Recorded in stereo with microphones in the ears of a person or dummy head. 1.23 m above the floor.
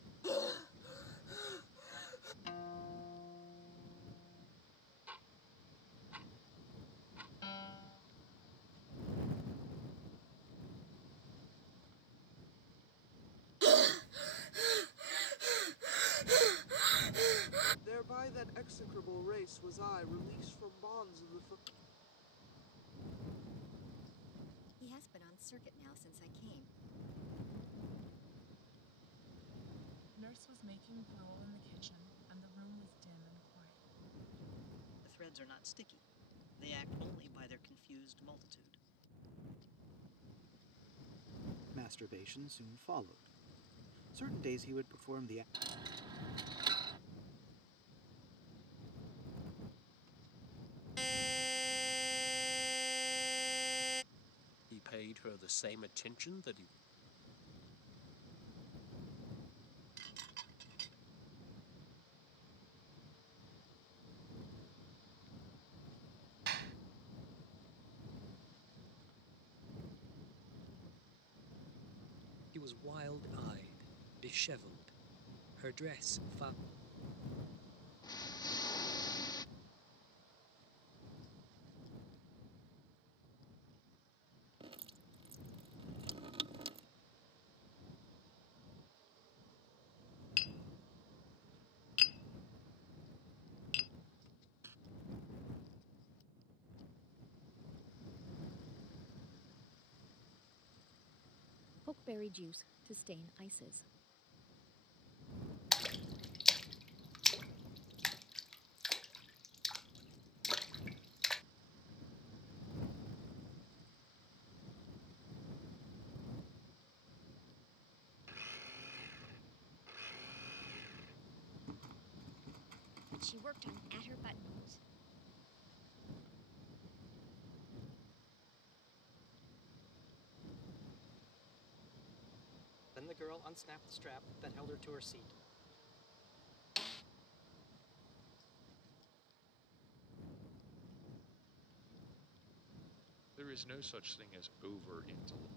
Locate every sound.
0.2 s breathing: 15° left (ahead or behind)
2.4 s a guitar: 45° left (ahead or behind)
5.1 s ticking: 5° right (ahead or behind)
7.4 s a piano: 20° left (ahead or behind)
13.6 s breathing: 55° right (ahead or behind)
17.9 s a woman speaking: 85° left
21.7 s hammering: 30° left (ahead or behind)
24.8 s a woman speaking: 65° left (ahead or behind)
30.2 s a woman speaking: 75° right (ahead or behind)
35.0 s a man speaking: 75° left (ahead or behind)
41.7 s a man speaking: 45° right (ahead or behind)
45.5 s a dropped coin: 15° right (ahead or behind)
51.0 s a buzzer: centre (ahead or behind)
54.7 s a man speaking: 55° left (ahead or behind)
60.0 s dishes clattering: 60° right (ahead or behind)
66.5 s a clap: 65° right (ahead or behind)
72.5 s a man speaking: 60° right (ahead or behind)
78.0 s an explosion: 25° left (ahead or behind)
84.6 s dripping: 30° right (ahead or behind)
90.4 s tapping: 50° left (ahead or behind)
94.6 s crumpling: 15° right (ahead or behind)
101.8 s a woman speaking: 10° right (ahead or behind)
105.7 s a splash: centre (ahead or behind)
118.3 s a blender: 10° right (ahead or behind)
121.7 s a rattle: 45° right (ahead or behind)
123.1 s a woman speaking: 50° right (ahead or behind)
132.9 s a man speaking: 5° left (ahead or behind)
136.8 s a snare drum: 5° left (ahead or behind)
143.4 s a man speaking: 10° right (ahead or behind)